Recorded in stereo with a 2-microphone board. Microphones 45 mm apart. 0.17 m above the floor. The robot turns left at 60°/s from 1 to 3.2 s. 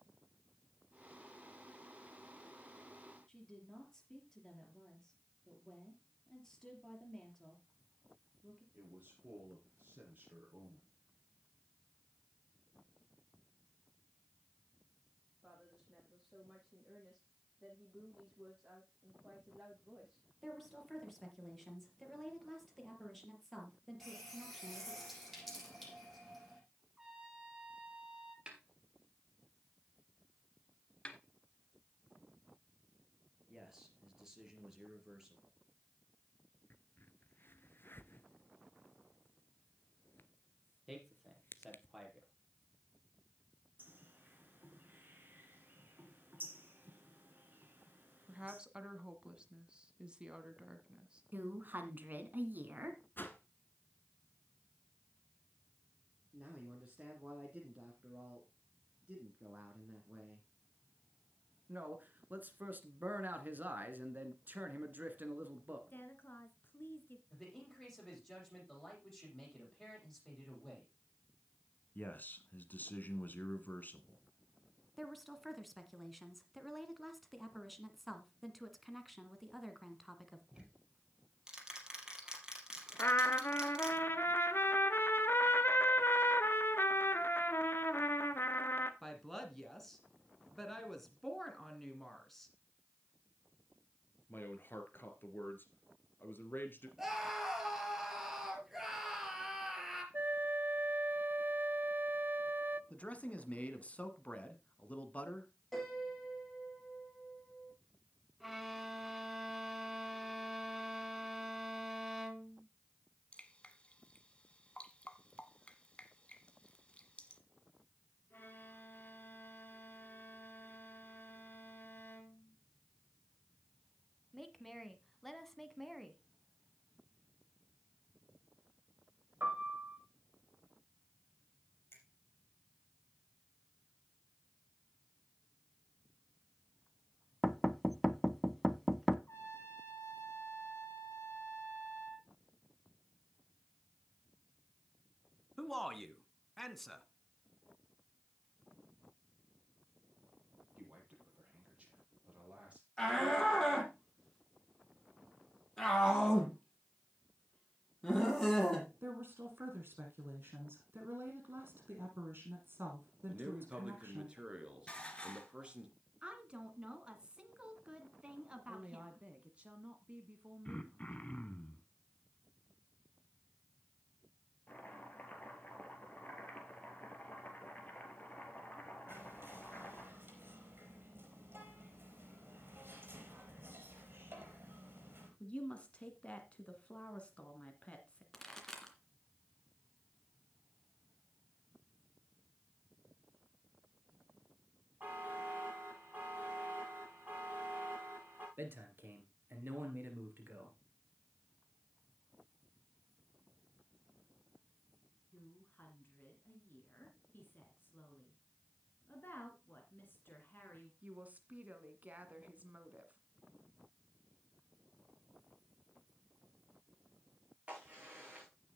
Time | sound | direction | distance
3.3 | a woman speaking | 10° left (ahead or behind) | 4.5 m
8.7 | a man speaking | 40° right (ahead or behind) | 4 m
15.4 | a woman speaking | 10° right (ahead or behind) | 6.5 m
20.4 | a woman speaking | 5° left (ahead or behind) | 4.5 m
24.0 | a running tap | 5° right (ahead or behind) | 5.5 m
27.0 | a trumpet | 15° right (ahead or behind) | 1.8 m
28.5 | a snare drum | 20° right (ahead or behind) | 2.5 m
31.1 | a snare drum | 30° left (ahead or behind) | 1.4 m
33.5 | a man speaking | 10° right (ahead or behind) | 3.5 m
36.7 | a crack | 55° left (ahead or behind) | 0.6 m
40.9 | a man speaking | 5° right (ahead or behind) | 4.5 m
43.8 | a bird | 45° right (ahead or behind) | 3 m
48.3 | a woman speaking | 20° right (ahead or behind) | 1.4 m
51.3 | a woman speaking | 40° right (ahead or behind) | 2.0 m
53.2 | a whoosh | 50° left (ahead or behind) | 1.5 m
56.3 | a man speaking | 20° right (ahead or behind) | 1.8 m
61.7 | a man speaking | 45° right (ahead or behind) | 1.8 m
65.9 | a woman speaking | 50° left (ahead or behind) | 2 m
67.3 | a man speaking | 15° left (ahead or behind) | 9 m
72.0 | a man speaking | 45° left (ahead or behind) | 1.7 m
75.0 | a woman speaking | centre (ahead or behind) | 1.7 m
80.5 | ticking | 15° right (ahead or behind) | 3 m
83.0 | a trumpet | 60° left (ahead or behind) | 0.8 m
89.0 | a woman speaking | 5° left (ahead or behind) | 2 m
94.3 | a man speaking | 50° left (ahead or behind) | 2 m
97.0 | a scream | 5° right (ahead or behind) | 4 m
100.1 | a flute | 45° right (ahead or behind) | 0.5 m
102.9 | a man speaking | 30° left (ahead or behind) | 1.6 m
105.7 | a piano | 10° left (ahead or behind) | 8.5 m
108.4 | a violin | 5° right (ahead or behind) | 1.4 m
113.3 | dripping | 25° left (ahead or behind) | 1.2 m
118.3 | a violin | 50° left (ahead or behind) | 3 m
124.3 | a woman speaking | 5° left (ahead or behind) | 1.2 m
129.4 | a piano | 50° right (ahead or behind) | 5.5 m
131.9 | a finger snap | 60° left (ahead or behind) | 4.5 m
137.4 | knocking | centre (ahead or behind) | 0.7 m
139.3 | a trumpet | 80° left | 2 m
145.6 | a man speaking | 5° left (ahead or behind) | 1.3 m
150.8 | a man speaking | 30° right (ahead or behind) | 4.5 m
153.0 | a shout | 15° left (ahead or behind) | 6 m
159.0 | a woman speaking | 55° right (ahead or behind) | 5.5 m
163.3 | a man speaking | 25° right (ahead or behind) | 2.5 m
164.9 | dishes clattering | 25° left (ahead or behind) | 2.0 m
166.2 | a woman speaking | 20° right (ahead or behind) | 2 m
168.7 | a woman speaking | 30° right (ahead or behind) | 1.2 m
170.7 | throat clearing | 30° left (ahead or behind) | 1.1 m
174.7 | chopping | 40° left (ahead or behind) | 2.5 m
179.1 | whispering | 55° right (ahead or behind) | 5 m
185.4 | a woman speaking | 25° left (ahead or behind) | 1.8 m
188.3 | a pop | 10° left (ahead or behind) | 2.5 m
195.0 | a buzzer | 35° right (ahead or behind) | 6 m
198.6 | a man speaking | 50° right (ahead or behind) | 3 m
205.3 | a woman speaking | 50° left (ahead or behind) | 2.5 m
211.0 | a woman speaking | 35° right (ahead or behind) | 1.9 m
217.7 | a crack | 30° right (ahead or behind) | 5.5 m